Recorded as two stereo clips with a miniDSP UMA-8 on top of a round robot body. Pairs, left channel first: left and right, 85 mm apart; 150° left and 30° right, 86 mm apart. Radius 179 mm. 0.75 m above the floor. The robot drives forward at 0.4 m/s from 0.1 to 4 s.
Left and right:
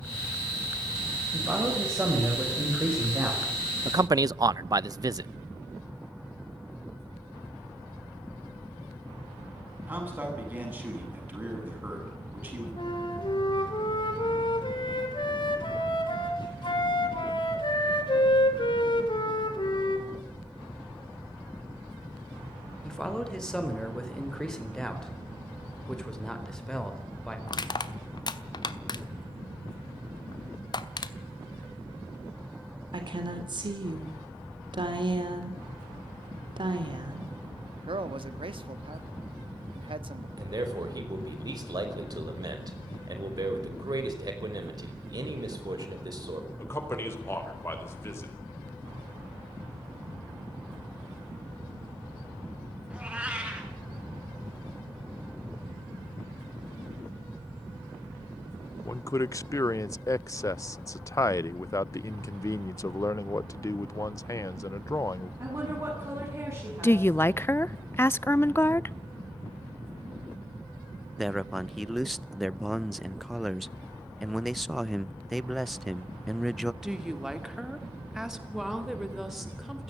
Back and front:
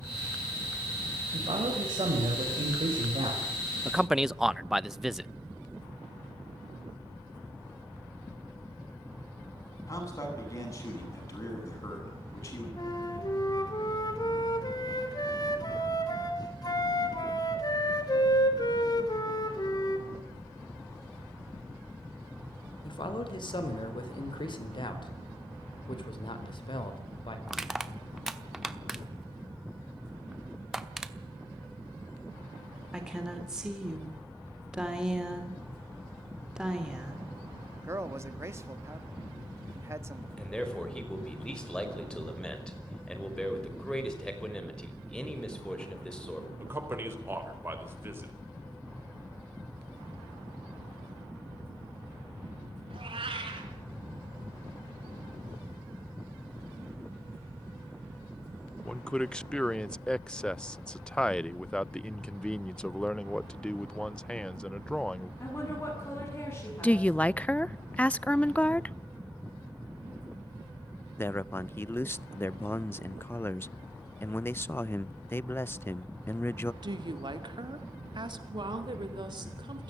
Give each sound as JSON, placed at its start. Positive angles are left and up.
{"t": 1.3, "sound": "a man speaking", "azimuth_deg": -20, "distance_m": 5.5}
{"t": 3.9, "sound": "a man speaking", "azimuth_deg": -110, "distance_m": 0.7}
{"t": 9.9, "sound": "a man speaking", "azimuth_deg": -160, "distance_m": 9.0}
{"t": 12.8, "sound": "a flute", "azimuth_deg": 110, "distance_m": 4.0}
{"t": 22.8, "sound": "a man speaking", "azimuth_deg": 175, "distance_m": 4.0}
{"t": 27.5, "sound": "crushing", "azimuth_deg": 55, "distance_m": 1.1}
{"t": 32.9, "sound": "a woman speaking", "azimuth_deg": -115, "distance_m": 3.0}
{"t": 37.8, "sound": "a man speaking", "azimuth_deg": -90, "distance_m": 1.7}
{"t": 40.4, "sound": "a man speaking", "azimuth_deg": -130, "distance_m": 5.0}
{"t": 46.6, "sound": "a man speaking", "azimuth_deg": 35, "distance_m": 4.5}
{"t": 52.9, "sound": "a cat meowing", "azimuth_deg": -10, "distance_m": 3.0}
{"t": 58.9, "sound": "a man speaking", "azimuth_deg": 75, "distance_m": 0.5}
{"t": 65.4, "sound": "a woman speaking", "azimuth_deg": -150, "distance_m": 7.0}
{"t": 66.8, "sound": "a woman speaking", "azimuth_deg": 95, "distance_m": 0.7}
{"t": 71.2, "sound": "a man speaking", "azimuth_deg": 180, "distance_m": 0.7}
{"t": 76.8, "sound": "a woman speaking", "azimuth_deg": -5, "distance_m": 3.0}
{"t": 78.5, "sound": "a woman speaking", "azimuth_deg": 0, "distance_m": 4.0}